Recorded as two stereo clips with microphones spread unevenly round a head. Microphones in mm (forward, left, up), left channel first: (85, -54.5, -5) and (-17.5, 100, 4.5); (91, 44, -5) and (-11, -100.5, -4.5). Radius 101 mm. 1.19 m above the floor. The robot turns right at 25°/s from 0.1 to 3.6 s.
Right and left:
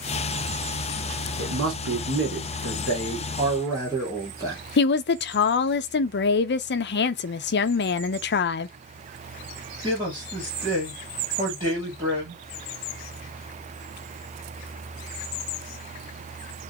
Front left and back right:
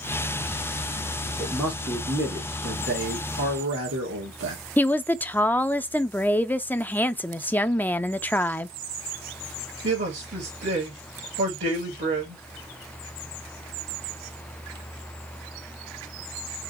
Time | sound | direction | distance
1.4 | a man speaking | 145° left | 2.5 m
4.8 | a woman speaking | 25° right | 0.6 m
9.8 | a man speaking | 170° right | 3.5 m